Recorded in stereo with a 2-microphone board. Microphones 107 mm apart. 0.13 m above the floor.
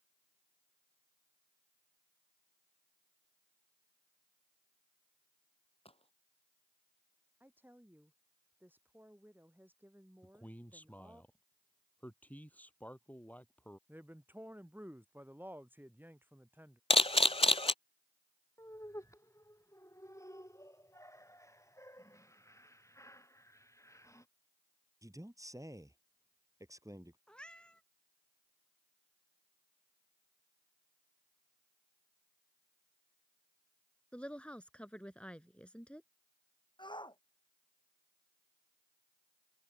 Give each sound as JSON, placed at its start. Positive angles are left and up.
{"t": 5.8, "sound": "a crack", "side_deg": 70}
{"t": 7.4, "sound": "a woman speaking", "side_deg": -20}
{"t": 10.2, "sound": "a man speaking", "side_deg": 15}
{"t": 13.9, "sound": "a man speaking", "side_deg": -20}
{"t": 16.9, "sound": "a camera shutter", "side_deg": 70}
{"t": 18.6, "sound": "laughter", "side_deg": 30}
{"t": 25.0, "sound": "a man speaking", "side_deg": -30}
{"t": 27.3, "sound": "a cat meowing", "side_deg": 10}
{"t": 34.1, "sound": "a woman speaking", "side_deg": 10}
{"t": 36.8, "sound": "a shout", "side_deg": 50}